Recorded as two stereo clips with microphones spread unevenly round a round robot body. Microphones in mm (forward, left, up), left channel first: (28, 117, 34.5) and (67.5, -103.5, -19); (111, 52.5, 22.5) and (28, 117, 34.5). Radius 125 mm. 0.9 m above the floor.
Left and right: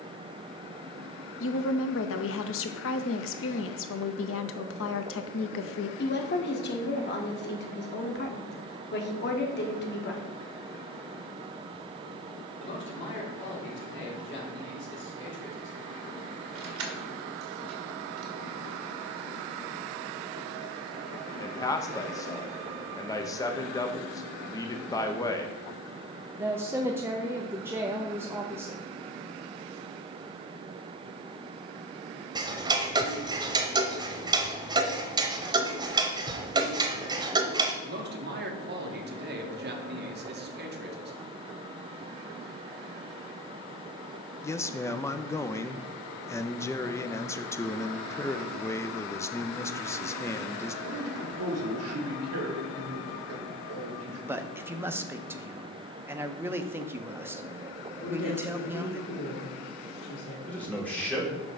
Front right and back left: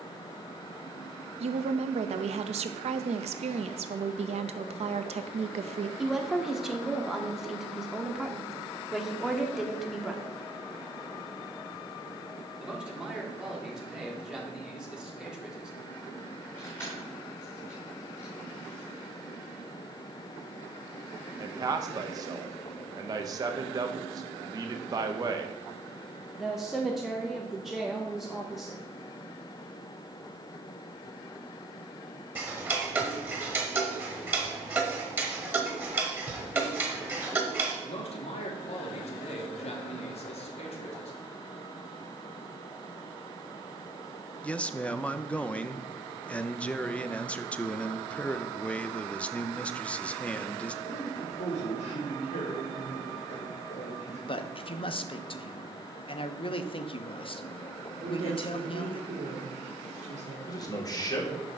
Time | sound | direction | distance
1.4 | a woman speaking | 145° left | 0.7 m
6.0 | a woman speaking | 55° left | 1.8 m
12.6 | a man speaking | 60° left | 3 m
16.6 | keys jangling | 120° right | 1.7 m
21.4 | a man speaking | 175° right | 0.8 m
26.4 | a woman speaking | 120° right | 0.7 m
32.4 | ticking | 160° right | 0.7 m
37.8 | a man speaking | 45° right | 1.8 m
44.4 | a man speaking | 5° left | 0.5 m
50.8 | a man speaking | 70° right | 3.5 m
54.3 | a man speaking | 5° right | 0.9 m
58.0 | a woman speaking | 145° left | 2.5 m
60.5 | a man speaking | 15° left | 3 m